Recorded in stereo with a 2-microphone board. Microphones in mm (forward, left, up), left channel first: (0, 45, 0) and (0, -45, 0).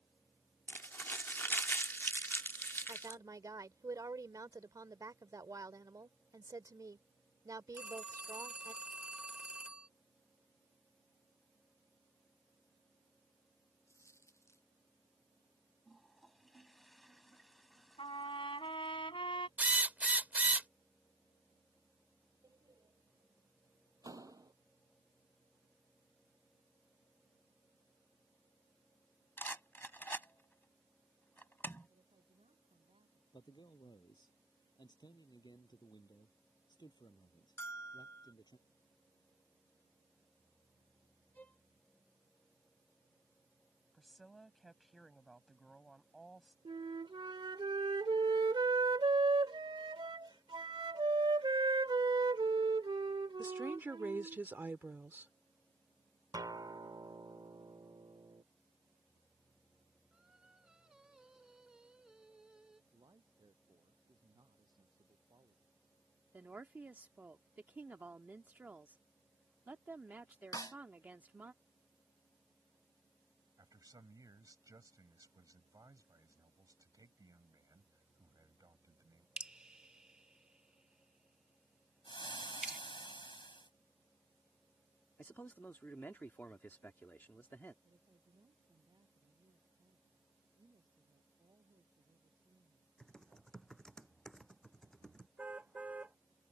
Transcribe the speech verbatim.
I found my guide, who had already mounted upon the back of that wild animal, and said to me, "Now be both strong and..." But the girl rose, and turning again to the window, stood for a moment, wrapped in the tra- Priscilla kept hearing about the girl on all... St- the stranger raised his eyebrows. Then Orpheus spoke, the king of all minstrels. Let them match their tongue against mine. After some years, Justinus was advised by his nobles to take the young man, who had adopted the name. I suppose the most rudimentary form of his speculation was the hint.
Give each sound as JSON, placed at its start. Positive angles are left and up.
{"t": 0.7, "sound": "crumpling", "side_deg": 20}
{"t": 2.9, "sound": "a woman speaking", "side_deg": -40}
{"t": 7.7, "sound": "a phone ringing", "side_deg": -10}
{"t": 13.9, "sound": "a dropped coin", "side_deg": 30}
{"t": 15.8, "sound": "a toilet flushing", "side_deg": 5}
{"t": 18.0, "sound": "a trumpet", "side_deg": 80}
{"t": 19.6, "sound": "a drill", "side_deg": -20}
{"t": 22.4, "sound": "a door slam", "side_deg": -40}
{"t": 29.4, "sound": "a rattle", "side_deg": 25}
{"t": 31.9, "sound": "a woman speaking", "side_deg": -85}
{"t": 33.3, "sound": "a man speaking", "side_deg": 50}
{"t": 37.6, "sound": "a bell", "side_deg": 30}
{"t": 41.4, "sound": "a violin", "side_deg": 20}
{"t": 43.9, "sound": "a woman speaking", "side_deg": 5}
{"t": 46.6, "sound": "a flute", "side_deg": -65}
{"t": 53.4, "sound": "a woman speaking", "side_deg": -20}
{"t": 56.3, "sound": "a guitar", "side_deg": -45}
{"t": 60.1, "sound": "singing", "side_deg": -10}
{"t": 62.9, "sound": "a man speaking", "side_deg": -50}
{"t": 66.3, "sound": "a woman speaking", "side_deg": -20}
{"t": 70.5, "sound": "a snare drum", "side_deg": 45}
{"t": 73.6, "sound": "a man speaking", "side_deg": -40}
{"t": 79.4, "sound": "dripping", "side_deg": -10}
{"t": 82.0, "sound": "frying", "side_deg": 65}
{"t": 85.2, "sound": "a man speaking", "side_deg": 20}
{"t": 87.8, "sound": "a woman speaking", "side_deg": -45}
{"t": 93.0, "sound": "typing on a keyboard", "side_deg": 10}
{"t": 95.4, "sound": "a car horn", "side_deg": -15}